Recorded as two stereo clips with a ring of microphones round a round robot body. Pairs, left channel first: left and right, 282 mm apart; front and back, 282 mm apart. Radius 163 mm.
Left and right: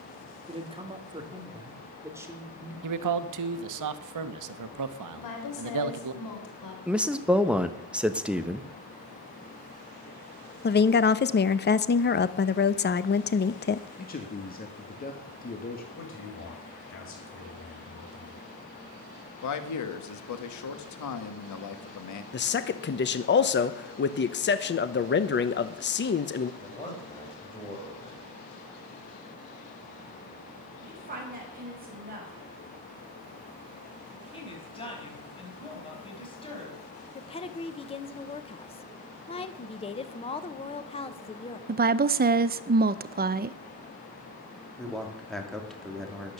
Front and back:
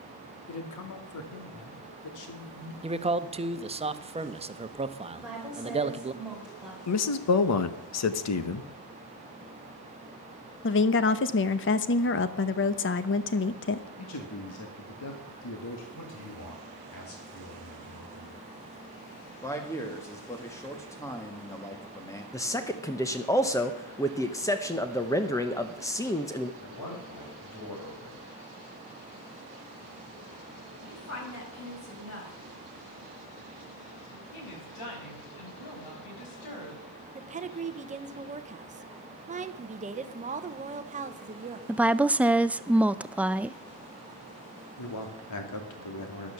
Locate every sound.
0.5 s a man speaking: 20° right, 2 m; by 2.7 s 5° right, 3 m
2.8 s a man speaking: 110° right, 0.9 m
5.1 s a woman speaking: 90° left, 4 m
6.9 s a man speaking: 5° right, 1.1 m
10.6 s a woman speaking: 40° left, 0.8 m
14.0 s a man speaking: 30° left, 1.6 m
15.9 s a man speaking: 45° left, 5 m
19.4 s a man speaking: 80° left, 1.6 m
22.3 s a man speaking: 75° left, 0.8 m
26.6 s a man speaking: 20° left, 6 m
30.8 s a woman speaking: 30° right, 6 m
34.1 s a woman speaking: 20° left, 5.5 m
37.1 s a woman speaking: 140° left, 0.9 m
41.7 s a woman speaking: 100° right, 0.6 m
44.8 s a man speaking: straight ahead, 2.5 m